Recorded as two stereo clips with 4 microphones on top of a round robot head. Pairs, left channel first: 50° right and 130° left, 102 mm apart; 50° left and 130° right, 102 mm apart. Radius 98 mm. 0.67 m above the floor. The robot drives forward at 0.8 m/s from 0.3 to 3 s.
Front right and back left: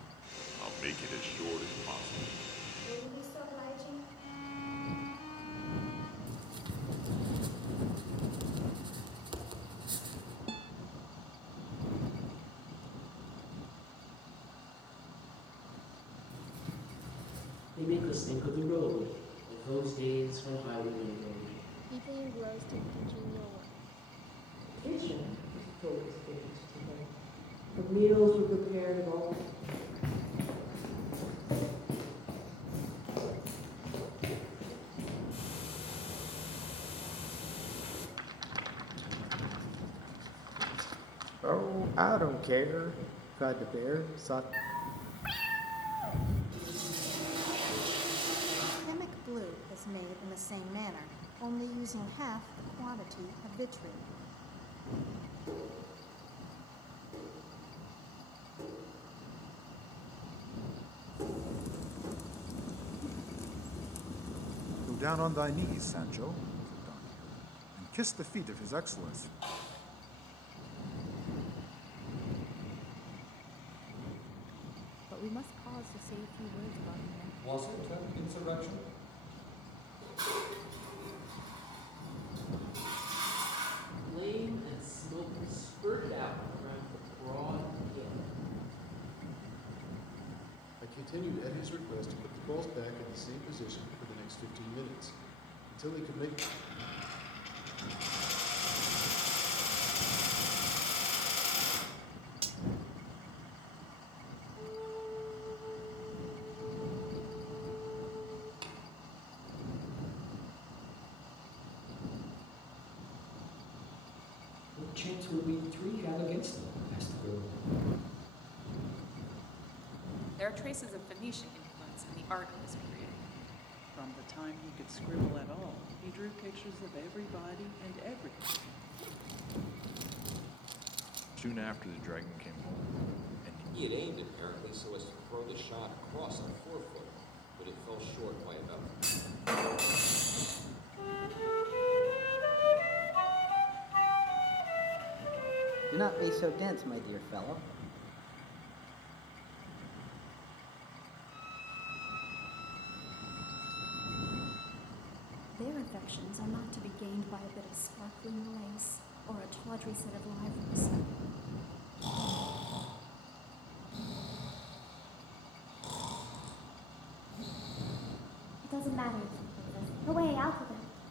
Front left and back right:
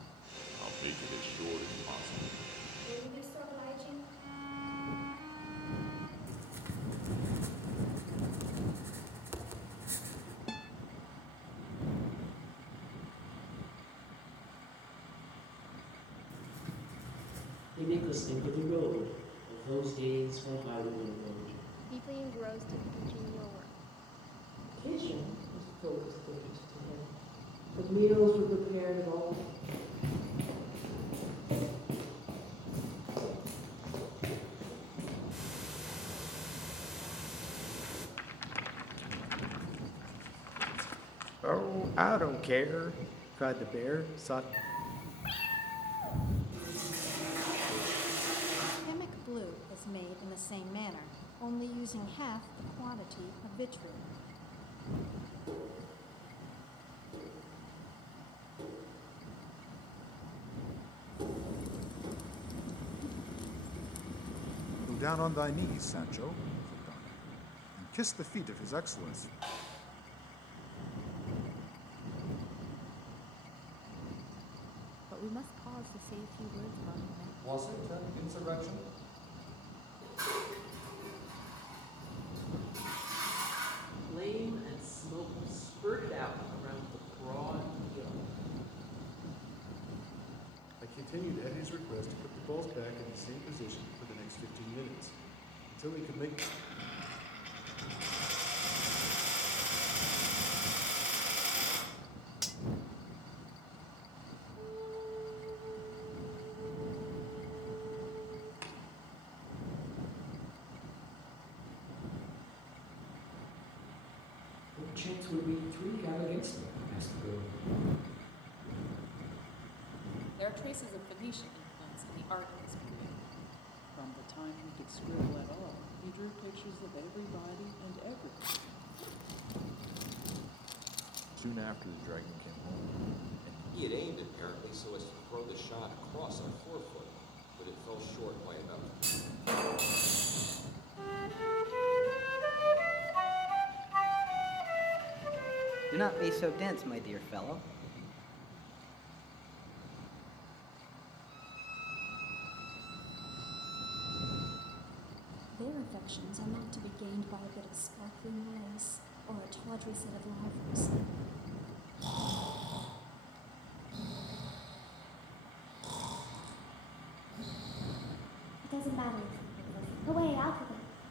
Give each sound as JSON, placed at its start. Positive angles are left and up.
{"t": 0.6, "sound": "a man speaking", "azimuth_deg": -125, "distance_m": 0.9}
{"t": 2.9, "sound": "a woman speaking", "azimuth_deg": -100, "distance_m": 3.5}
{"t": 4.2, "sound": "a violin", "azimuth_deg": -80, "distance_m": 1.3}
{"t": 6.3, "sound": "writing", "azimuth_deg": 165, "distance_m": 1.5}
{"t": 10.5, "sound": "a guitar", "azimuth_deg": 145, "distance_m": 0.6}
{"t": 16.3, "sound": "writing", "azimuth_deg": 170, "distance_m": 5.0}
{"t": 17.8, "sound": "a woman speaking", "azimuth_deg": -120, "distance_m": 9.0}
{"t": 21.9, "sound": "a woman speaking", "azimuth_deg": 130, "distance_m": 0.8}
{"t": 24.7, "sound": "a woman speaking", "azimuth_deg": -175, "distance_m": 3.0}
{"t": 29.3, "sound": "running footsteps", "azimuth_deg": -145, "distance_m": 4.0}
{"t": 35.3, "sound": "ticking", "azimuth_deg": -45, "distance_m": 2.5}
{"t": 38.2, "sound": "a rattle", "azimuth_deg": 110, "distance_m": 1.5}
{"t": 41.4, "sound": "a man speaking", "azimuth_deg": 140, "distance_m": 1.1}
{"t": 44.5, "sound": "a cat meowing", "azimuth_deg": 40, "distance_m": 2.5}
{"t": 46.5, "sound": "a toilet flushing", "azimuth_deg": 160, "distance_m": 4.0}
{"t": 48.9, "sound": "a woman speaking", "azimuth_deg": 80, "distance_m": 1.1}
{"t": 55.5, "sound": "tapping", "azimuth_deg": -175, "distance_m": 1.2}
{"t": 61.1, "sound": "a crack", "azimuth_deg": 10, "distance_m": 0.6}
{"t": 64.9, "sound": "a man speaking", "azimuth_deg": 85, "distance_m": 0.6}
{"t": 69.4, "sound": "a snare drum", "azimuth_deg": -45, "distance_m": 6.0}
{"t": 75.1, "sound": "a woman speaking", "azimuth_deg": -85, "distance_m": 0.6}
{"t": 77.4, "sound": "a man speaking", "azimuth_deg": -75, "distance_m": 4.0}
{"t": 80.0, "sound": "dishes clattering", "azimuth_deg": 180, "distance_m": 6.5}
{"t": 84.1, "sound": "a woman speaking", "azimuth_deg": 165, "distance_m": 3.0}
{"t": 90.8, "sound": "a man speaking", "azimuth_deg": -10, "distance_m": 3.0}
{"t": 96.4, "sound": "a dropped coin", "azimuth_deg": -55, "distance_m": 6.0}
{"t": 102.4, "sound": "cutlery clinking", "azimuth_deg": 145, "distance_m": 0.6}
{"t": 104.6, "sound": "a flute", "azimuth_deg": -135, "distance_m": 0.8}
{"t": 108.6, "sound": "tapping", "azimuth_deg": 165, "distance_m": 2.5}
{"t": 114.8, "sound": "a man speaking", "azimuth_deg": -60, "distance_m": 7.5}
{"t": 120.4, "sound": "a woman speaking", "azimuth_deg": 35, "distance_m": 1.7}
{"t": 124.0, "sound": "a woman speaking", "azimuth_deg": 30, "distance_m": 1.2}
{"t": 128.4, "sound": "a zipper", "azimuth_deg": 95, "distance_m": 1.0}
{"t": 131.4, "sound": "a man speaking", "azimuth_deg": -135, "distance_m": 0.9}
{"t": 133.7, "sound": "a man speaking", "azimuth_deg": 95, "distance_m": 2.0}
{"t": 139.0, "sound": "a clunk", "azimuth_deg": -150, "distance_m": 4.0}
{"t": 141.0, "sound": "a flute", "azimuth_deg": -40, "distance_m": 1.5}
{"t": 145.9, "sound": "a man speaking", "azimuth_deg": 140, "distance_m": 1.3}
{"t": 151.3, "sound": "a violin", "azimuth_deg": -150, "distance_m": 8.0}
{"t": 155.5, "sound": "a woman speaking", "azimuth_deg": -115, "distance_m": 1.4}
{"t": 162.0, "sound": "snoring", "azimuth_deg": -80, "distance_m": 4.0}
{"t": 168.6, "sound": "a woman speaking", "azimuth_deg": 15, "distance_m": 1.4}